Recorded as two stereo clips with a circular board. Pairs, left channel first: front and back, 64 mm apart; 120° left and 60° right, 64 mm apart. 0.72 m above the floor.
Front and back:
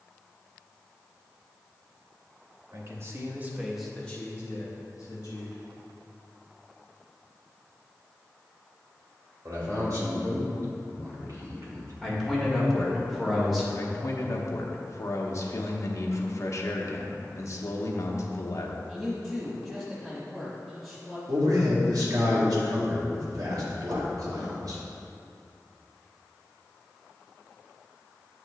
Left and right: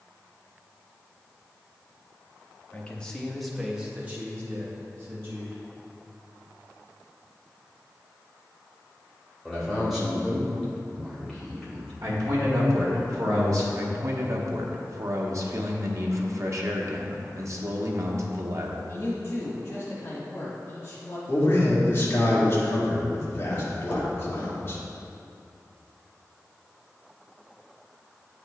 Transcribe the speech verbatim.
"I can see in his face that she is dead," said Jude. "But I found some gold," muttered he to himself. I pointed upward, for I was I pointed upward, for I was feeling the need for fresh air again, and slowly mounted the ladder. You do just the kind of work each one. Overhead, the sky was covered with vast black clouds.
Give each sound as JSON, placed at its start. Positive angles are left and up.
{"t": 2.7, "sound": "a man speaking", "azimuth_deg": -175, "distance_m": 1.2}
{"t": 9.4, "sound": "a man speaking", "azimuth_deg": -150, "distance_m": 2.5}
{"t": 12.0, "sound": "a man speaking", "azimuth_deg": -90, "distance_m": 1.9}
{"t": 13.8, "sound": "a man speaking", "azimuth_deg": -30, "distance_m": 0.9}
{"t": 18.9, "sound": "a man speaking", "azimuth_deg": 105, "distance_m": 1.2}
{"t": 21.3, "sound": "a man speaking", "azimuth_deg": 170, "distance_m": 1.7}
{"t": 23.9, "sound": "dishes clattering", "azimuth_deg": 170, "distance_m": 1.4}